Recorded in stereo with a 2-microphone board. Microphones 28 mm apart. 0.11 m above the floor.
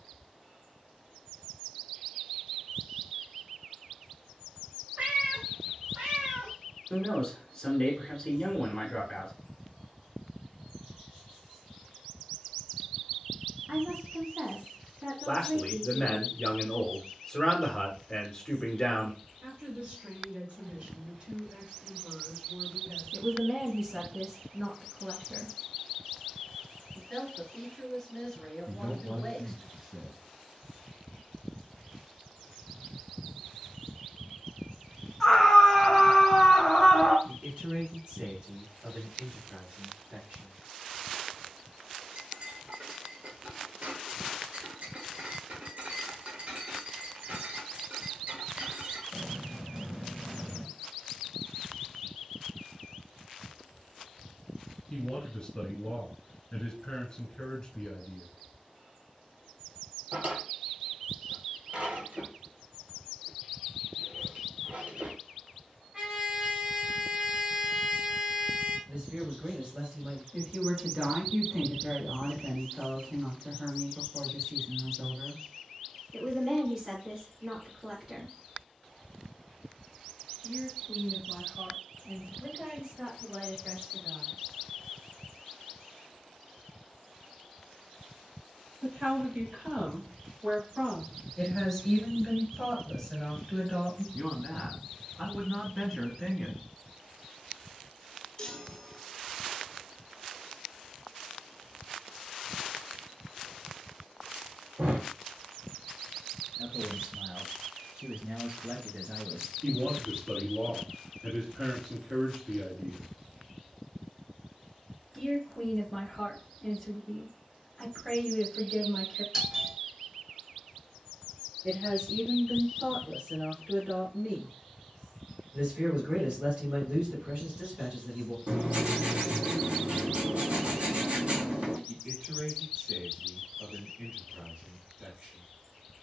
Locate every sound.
5.0 s a cat meowing: 85° right, 1.7 m; by 6.5 s 50° right (ahead or behind), 1.3 m
6.9 s a man speaking: 20° left (ahead or behind), 1.1 m
13.7 s a woman speaking: 55° right (ahead or behind), 2.0 m
15.3 s a man speaking: 20° left (ahead or behind), 1.2 m
19.4 s a woman speaking: 55° right (ahead or behind), 2 m
23.1 s a woman speaking: 10° right (ahead or behind), 1.1 m
26.9 s a woman speaking: 15° left (ahead or behind), 1.1 m
28.7 s a man speaking: 15° right (ahead or behind), 1.1 m
35.2 s a scream: 20° left (ahead or behind), 1.1 m
37.3 s a man speaking: 40° right (ahead or behind), 2 m
42.1 s cutlery clinking: 50° right (ahead or behind), 1.3 m
49.1 s an explosion: 20° right (ahead or behind), 1.0 m
54.9 s a man speaking: 30° left (ahead or behind), 1.3 m
60.1 s a drawer: 65° right (ahead or behind), 1.3 m
65.9 s a trumpet: 35° right (ahead or behind), 1.8 m
68.9 s a man speaking: 45° right (ahead or behind), 1.7 m
70.3 s a woman speaking: 20° right (ahead or behind), 1.7 m
76.1 s a woman speaking: 20° right (ahead or behind), 1.8 m
80.4 s a woman speaking: 30° right (ahead or behind), 1.8 m
82.4 s a woman speaking: 30° right (ahead or behind), 1.9 m
88.8 s a woman speaking: 40° right (ahead or behind), 2 m
91.4 s a woman speaking: 10° left (ahead or behind), 1.7 m
94.1 s a man speaking: 5° right (ahead or behind), 1.2 m
98.4 s a chime: 20° left (ahead or behind), 0.9 m
104.8 s a thud: 90° right, 1.9 m
106.6 s a man speaking: 35° right (ahead or behind), 1.6 m
109.6 s a man speaking: 15° right (ahead or behind), 1.2 m
115.1 s a woman speaking: 5° right (ahead or behind), 1.7 m
119.3 s a doorbell: 15° right (ahead or behind), 1.8 m
121.6 s a woman speaking: 45° right (ahead or behind), 2 m
125.5 s a man speaking: 40° right (ahead or behind), 2.5 m
128.5 s writing: 65° right (ahead or behind), 1.7 m
131.9 s a man speaking: 40° right (ahead or behind), 2.5 m